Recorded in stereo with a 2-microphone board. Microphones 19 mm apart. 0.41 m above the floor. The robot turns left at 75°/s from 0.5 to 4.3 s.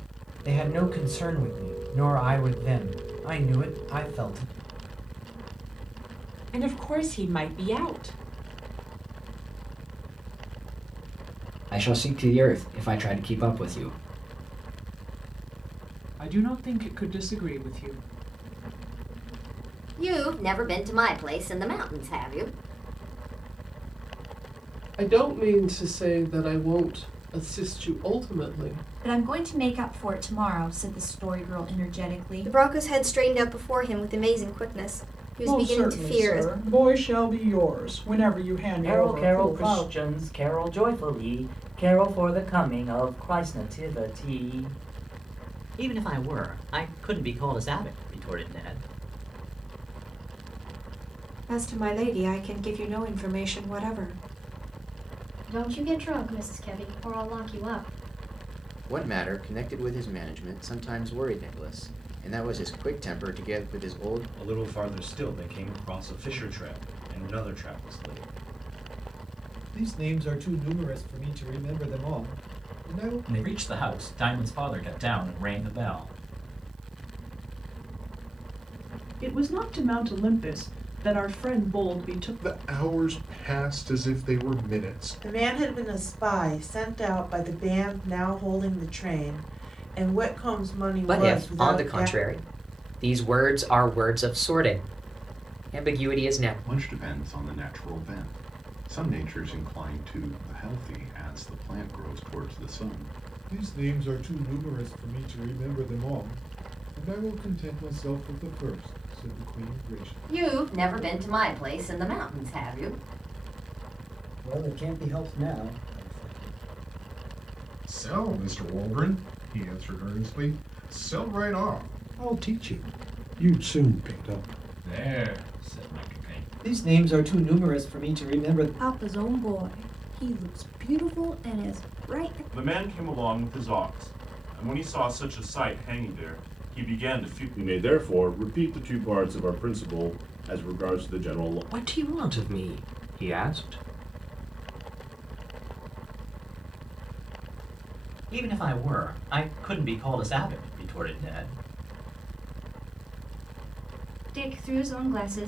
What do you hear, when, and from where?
0.5 s a man speaking: 75° left, 2 m; by 4.5 s 150° left, 2 m
6.5 s a woman speaking: 35° left (ahead or behind), 1.1 m
11.7 s a man speaking: 25° right (ahead or behind), 1.0 m
16.2 s a woman speaking: 55° right (ahead or behind), 1.9 m
20.0 s a woman speaking: 15° right (ahead or behind), 1.1 m
25.0 s a woman speaking: 55° right (ahead or behind), 1.7 m
29.0 s a woman speaking: 55° right (ahead or behind), 1.7 m
32.5 s a woman speaking: 25° right (ahead or behind), 0.9 m
35.5 s a woman speaking: 5° left (ahead or behind), 1.6 m
38.8 s a man speaking: 30° left (ahead or behind), 1.5 m
45.8 s a man speaking: 40° right (ahead or behind), 1.0 m
51.5 s a woman speaking: 20° right (ahead or behind), 1.2 m
55.5 s a woman speaking: 60° right (ahead or behind), 3.5 m
58.9 s a man speaking: 15° left (ahead or behind), 0.8 m
64.4 s a man speaking: 60° right (ahead or behind), 3.5 m
69.7 s a man speaking: 35° right (ahead or behind), 1.8 m
73.3 s a man speaking: 50° right (ahead or behind), 3 m
79.2 s a woman speaking: 70° right (ahead or behind), 2.5 m
82.4 s a man speaking: 30° right (ahead or behind), 1.3 m
85.2 s a woman speaking: 30° left (ahead or behind), 1.9 m
91.1 s a man speaking: 15° right (ahead or behind), 1.0 m
96.6 s a man speaking: 65° right (ahead or behind), 3 m
103.5 s a man speaking: 45° right (ahead or behind), 1.1 m
110.3 s a woman speaking: 50° right (ahead or behind), 2.5 m
114.4 s a man speaking: 40° right (ahead or behind), 1.6 m
117.9 s a man speaking: 70° right (ahead or behind), 3.5 m
122.2 s a man speaking: 25° right (ahead or behind), 1.1 m
124.8 s a man speaking: 55° right (ahead or behind), 4 m
126.6 s a man speaking: 60° right (ahead or behind), 2 m
128.8 s a woman speaking: 20° right (ahead or behind), 0.9 m
132.5 s a man speaking: 50° right (ahead or behind), 3 m
137.6 s a man speaking: 5° right (ahead or behind), 1.1 m
141.7 s a man speaking: 60° right (ahead or behind), 2.5 m
148.3 s a man speaking: 45° right (ahead or behind), 2.0 m
154.3 s a woman speaking: 75° right (ahead or behind), 3 m